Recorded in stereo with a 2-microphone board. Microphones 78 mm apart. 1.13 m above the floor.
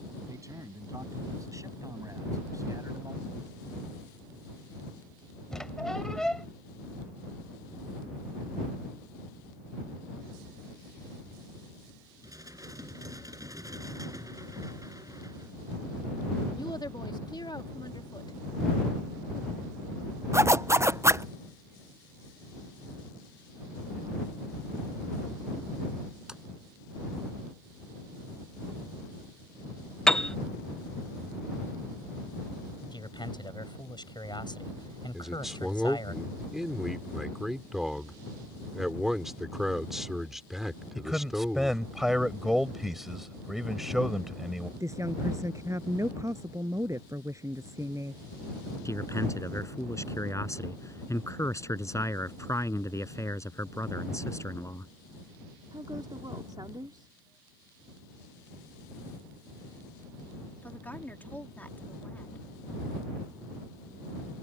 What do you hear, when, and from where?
0.3 s a man speaking: 45° right (ahead or behind)
5.5 s a squeak: 5° left (ahead or behind)
12.2 s dishes clattering: 45° right (ahead or behind)
16.6 s a woman speaking: 70° left (ahead or behind)
20.3 s a zipper: 35° right (ahead or behind)
26.3 s a splash: 10° right (ahead or behind)
30.1 s a piano: 10° left (ahead or behind)
32.9 s a man speaking: 70° left (ahead or behind)
35.1 s a man speaking: 5° right (ahead or behind)
41.0 s a man speaking: 5° right (ahead or behind)
44.8 s a woman speaking: 40° right (ahead or behind)
48.9 s a man speaking: 40° left (ahead or behind)
55.7 s a woman speaking: 65° right (ahead or behind)
60.6 s a woman speaking: 25° left (ahead or behind)